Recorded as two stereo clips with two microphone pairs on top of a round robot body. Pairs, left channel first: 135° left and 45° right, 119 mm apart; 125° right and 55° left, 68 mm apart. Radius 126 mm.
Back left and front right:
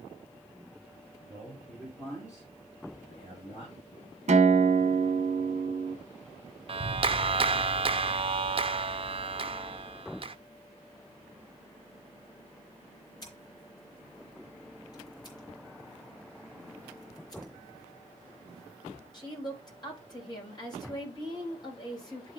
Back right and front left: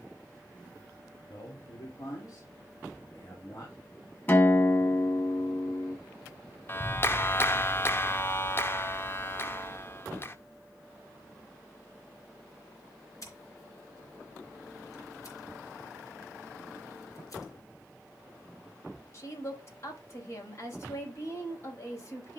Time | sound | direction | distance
1.3 | a man speaking | 130° right | 2.5 m
4.3 | a guitar | 70° right | 1.4 m
6.7 | a clap | 80° right | 0.8 m
13.2 | scissors | 165° right | 3.5 m
19.1 | a woman speaking | 170° right | 4.5 m